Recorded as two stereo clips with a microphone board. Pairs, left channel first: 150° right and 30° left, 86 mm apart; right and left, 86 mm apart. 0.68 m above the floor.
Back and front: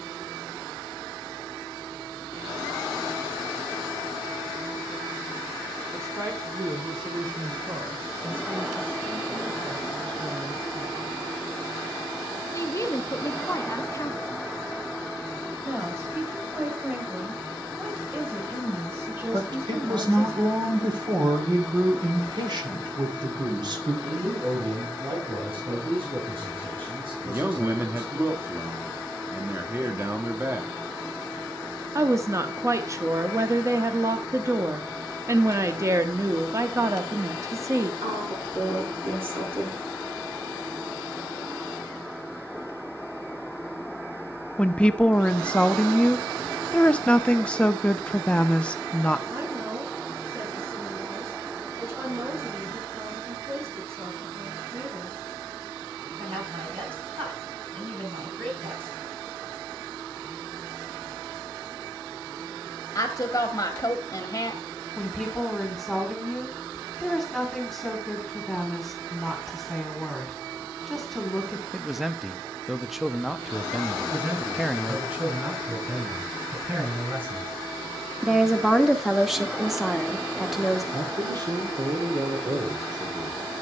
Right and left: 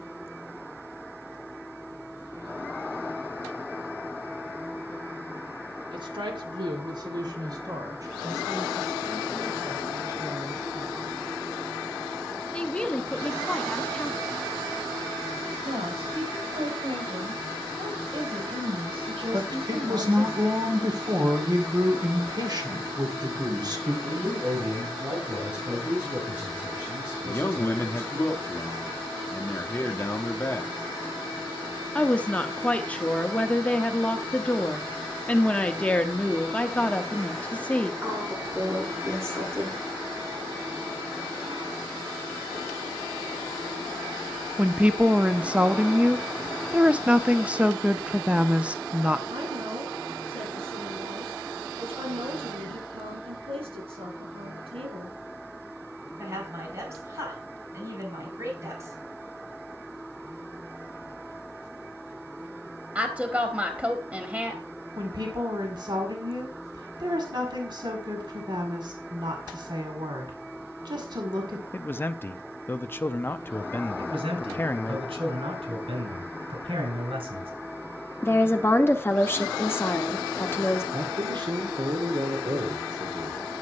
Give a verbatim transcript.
The stripes blue of the solution store contains substantial effects. They really put me quite out of character. Now, speaking quite frankly, what is it in this suggests? But it was not long before he grew impatient with the grease. We owe him likewise for his representations. Young women have quilts around and their hair down their back. I was not quite sure whether they had locked the door, and when I dared move, I got up and went to see. Oh, good. Yes, I did. When people are insulting you, there is nothing so good for them as not. I know, said the Señor, which unnoisily had come and placed itself behind the table. I have my best cup, and even my great best. I took off my coat and hat. When people are insulting you, there is nothing so good for them as not to say a word. Just to look at it. It was empty, though the children ought to have been there, preparing their the children ought to have been there, preparing their lessons. There is a bond of fellowship in sorrow that knows. After the shame thoroughly well oiled, said he.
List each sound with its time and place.
5.9 s a woman speaking: 80° left, 2.5 m; by 11.2 s 25° left, 5.5 m
12.5 s a woman speaking: 155° right, 0.9 m
15.6 s a woman speaking: 90° left, 3.5 m
19.3 s a woman speaking: 55° left, 3 m
24.0 s a man speaking: 20° left, 5.5 m
27.2 s a man speaking: 30° right, 0.9 m
31.9 s a woman speaking: 15° right, 0.8 m
38.0 s a woman speaking: 30° left, 6.5 m
44.6 s a woman speaking: 150° left, 0.6 m
49.3 s a woman speaking: 90° left, 6 m
56.2 s a woman speaking: 35° left, 7 m
63.0 s a woman speaking: 165° left, 1.4 m
65.0 s a woman speaking: 120° left, 1.9 m
71.7 s a man speaking: 55° right, 0.5 m
74.0 s a man speaking: 95° left, 4 m
78.2 s a woman speaking: 55° right, 1.0 m
80.9 s a man speaking: 60° left, 1.8 m